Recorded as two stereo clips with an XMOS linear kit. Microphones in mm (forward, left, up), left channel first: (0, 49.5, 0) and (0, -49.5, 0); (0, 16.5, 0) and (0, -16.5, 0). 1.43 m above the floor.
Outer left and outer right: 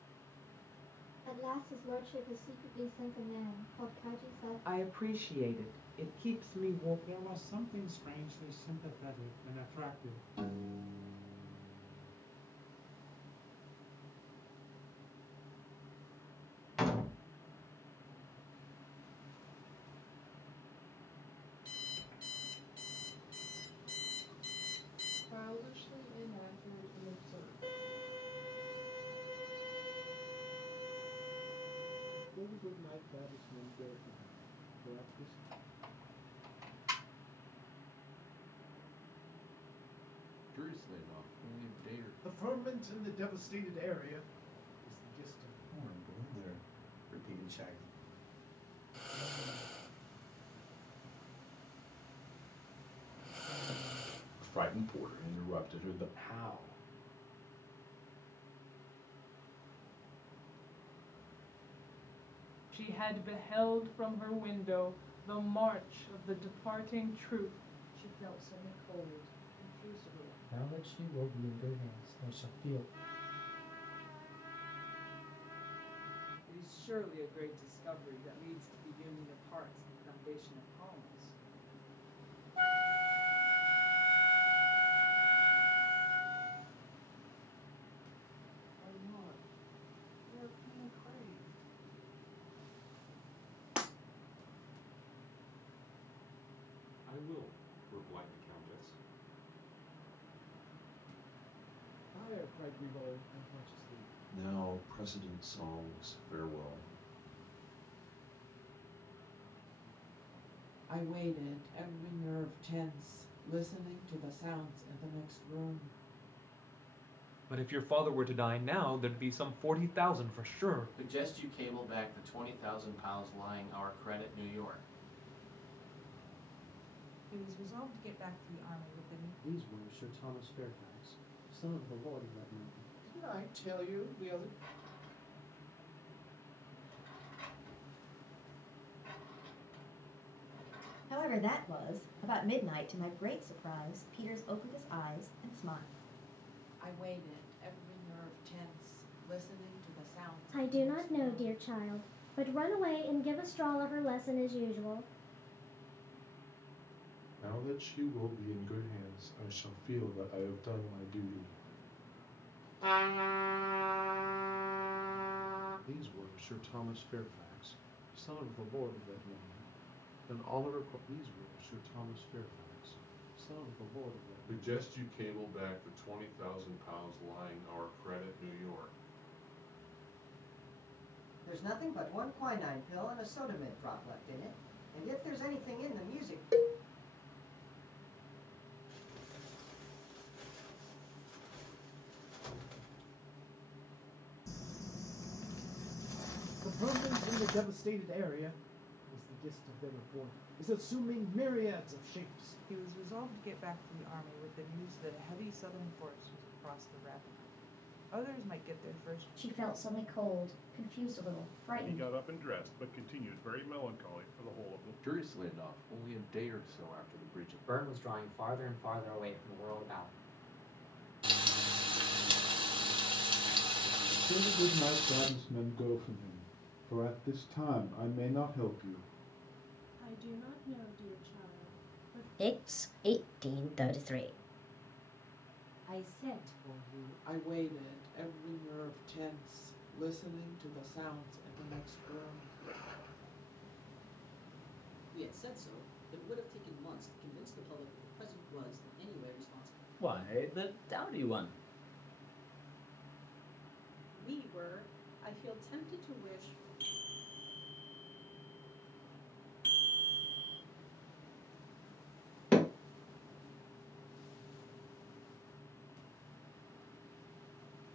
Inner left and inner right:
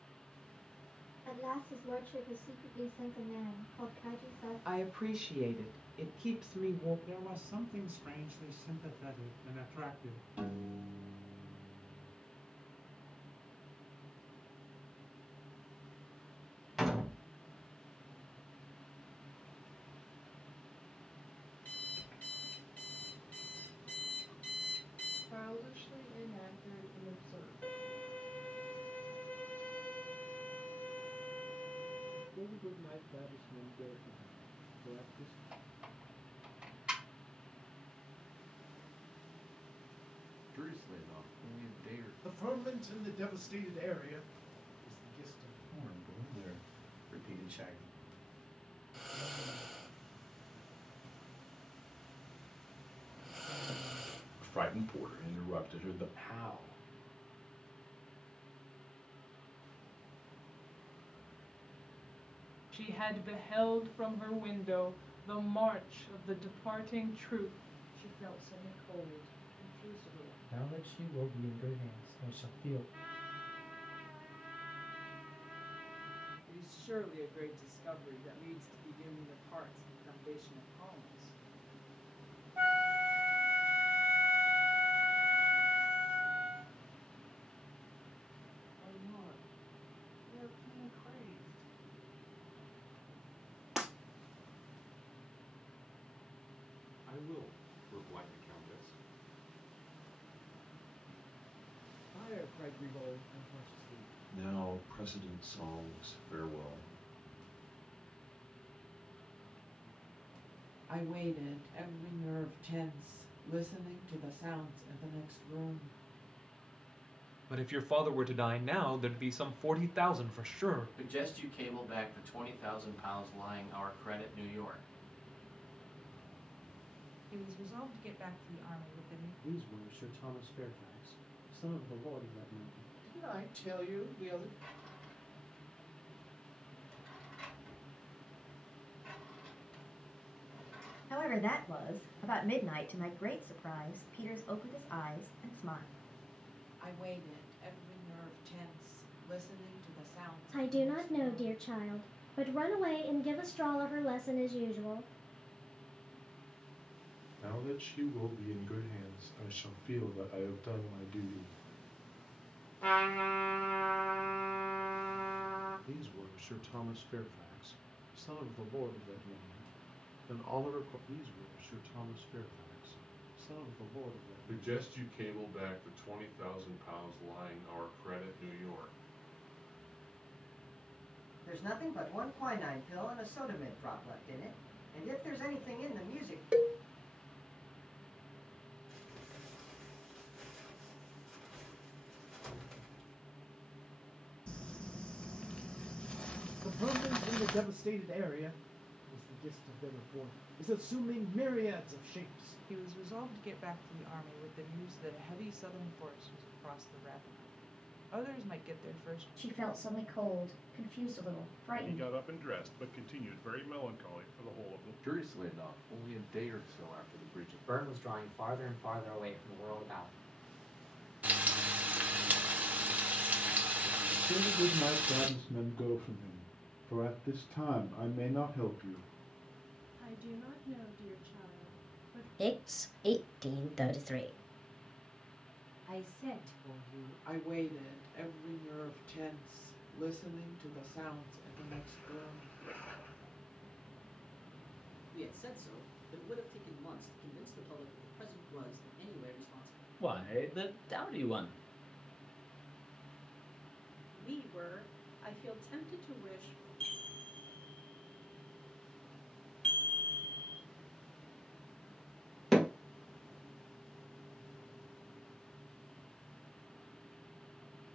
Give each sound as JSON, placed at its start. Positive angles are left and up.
{"t": 1.2, "sound": "a woman speaking", "side_deg": 80, "distance_m": 1.3}
{"t": 4.7, "sound": "a woman speaking", "side_deg": -20, "distance_m": 0.8}
{"t": 7.0, "sound": "a man speaking", "side_deg": -60, "distance_m": 1.7}
{"t": 10.4, "sound": "a piano", "side_deg": -45, "distance_m": 1.7}
{"t": 16.8, "sound": "a door slam", "side_deg": 0, "distance_m": 1.1}
{"t": 21.6, "sound": "an alarm clock", "side_deg": 50, "distance_m": 2.5}
{"t": 25.3, "sound": "a woman speaking", "side_deg": 70, "distance_m": 1.4}
{"t": 27.6, "sound": "a violin", "side_deg": 65, "distance_m": 2.0}
{"t": 32.4, "sound": "a man speaking", "side_deg": 65, "distance_m": 2.0}
{"t": 35.5, "sound": "a squeak", "side_deg": -35, "distance_m": 0.9}
{"t": 40.5, "sound": "a man speaking", "side_deg": -80, "distance_m": 1.1}
{"t": 42.2, "sound": "a man speaking", "side_deg": 15, "distance_m": 1.4}
{"t": 45.7, "sound": "a man speaking", "side_deg": -40, "distance_m": 1.2}
{"t": 48.9, "sound": "snoring", "side_deg": 5, "distance_m": 0.7}
{"t": 54.4, "sound": "a man speaking", "side_deg": 50, "distance_m": 1.4}
{"t": 56.2, "sound": "a man speaking", "side_deg": 15, "distance_m": 2.5}
{"t": 62.7, "sound": "a woman speaking", "side_deg": 25, "distance_m": 0.9}
{"t": 67.9, "sound": "a woman speaking", "side_deg": 60, "distance_m": 1.1}
{"t": 70.4, "sound": "a man speaking", "side_deg": 65, "distance_m": 0.7}
{"t": 72.9, "sound": "a trumpet", "side_deg": -35, "distance_m": 1.0}
{"t": 76.5, "sound": "a woman speaking", "side_deg": -10, "distance_m": 1.6}
{"t": 82.6, "sound": "a flute", "side_deg": -70, "distance_m": 0.9}
{"t": 88.8, "sound": "a woman speaking", "side_deg": 20, "distance_m": 3.0}
{"t": 93.8, "sound": "breaking glass", "side_deg": -10, "distance_m": 1.6}
{"t": 97.1, "sound": "a man speaking", "side_deg": 60, "distance_m": 2.5}
{"t": 102.1, "sound": "a man speaking", "side_deg": 75, "distance_m": 0.8}
{"t": 104.3, "sound": "a man speaking", "side_deg": 45, "distance_m": 2.0}
{"t": 110.9, "sound": "a woman speaking", "side_deg": -80, "distance_m": 1.1}
{"t": 117.5, "sound": "a man speaking", "side_deg": -20, "distance_m": 0.7}
{"t": 121.0, "sound": "a man speaking", "side_deg": 60, "distance_m": 3.0}
{"t": 127.3, "sound": "a woman speaking", "side_deg": -40, "distance_m": 1.0}
{"t": 129.4, "sound": "a man speaking", "side_deg": 65, "distance_m": 1.4}
{"t": 133.0, "sound": "a man speaking", "side_deg": 40, "distance_m": 3.0}
{"t": 134.6, "sound": "a drawer", "side_deg": 25, "distance_m": 2.0}
{"t": 141.1, "sound": "a woman speaking", "side_deg": 80, "distance_m": 1.1}
{"t": 146.8, "sound": "a woman speaking", "side_deg": 10, "distance_m": 2.0}
{"t": 150.5, "sound": "a woman speaking", "side_deg": 20, "distance_m": 0.5}
{"t": 157.4, "sound": "a man speaking", "side_deg": 40, "distance_m": 1.5}
{"t": 162.8, "sound": "a trumpet", "side_deg": 55, "distance_m": 1.4}
{"t": 165.9, "sound": "a man speaking", "side_deg": 10, "distance_m": 1.0}
{"t": 171.1, "sound": "a man speaking", "side_deg": -55, "distance_m": 1.6}
{"t": 174.5, "sound": "a man speaking", "side_deg": -40, "distance_m": 1.6}
{"t": 181.5, "sound": "a man speaking", "side_deg": 70, "distance_m": 1.9}
{"t": 186.5, "sound": "a cowbell", "side_deg": -40, "distance_m": 0.6}
{"t": 188.9, "sound": "crumpling", "side_deg": 10, "distance_m": 2.5}
{"t": 194.5, "sound": "crumpling", "side_deg": 35, "distance_m": 0.6}
{"t": 196.6, "sound": "a man speaking", "side_deg": -40, "distance_m": 0.5}
{"t": 202.7, "sound": "a woman speaking", "side_deg": -25, "distance_m": 0.6}
{"t": 209.4, "sound": "a woman speaking", "side_deg": 5, "distance_m": 1.9}
{"t": 211.7, "sound": "a man speaking", "side_deg": 25, "distance_m": 0.7}
{"t": 215.0, "sound": "a man speaking", "side_deg": -5, "distance_m": 1.5}
{"t": 217.7, "sound": "a man speaking", "side_deg": 10, "distance_m": 2.0}
{"t": 221.2, "sound": "frying", "side_deg": -65, "distance_m": 0.6}
{"t": 224.3, "sound": "a man speaking", "side_deg": 55, "distance_m": 1.2}
{"t": 230.0, "sound": "a woman speaking", "side_deg": -55, "distance_m": 1.7}
{"t": 232.4, "sound": "a woman speaking", "side_deg": 5, "distance_m": 0.6}
{"t": 235.8, "sound": "a woman speaking", "side_deg": 30, "distance_m": 2.0}
{"t": 237.2, "sound": "a woman speaking", "side_deg": 50, "distance_m": 2.5}
{"t": 241.6, "sound": "a splash", "side_deg": 65, "distance_m": 2.0}
{"t": 245.1, "sound": "a man speaking", "side_deg": 70, "distance_m": 2.0}
{"t": 250.0, "sound": "a man speaking", "side_deg": 25, "distance_m": 0.8}
{"t": 254.1, "sound": "a woman speaking", "side_deg": 40, "distance_m": 1.3}
{"t": 256.8, "sound": "a chime", "side_deg": 25, "distance_m": 3.0}
{"t": 262.5, "sound": "hammering", "side_deg": 15, "distance_m": 1.5}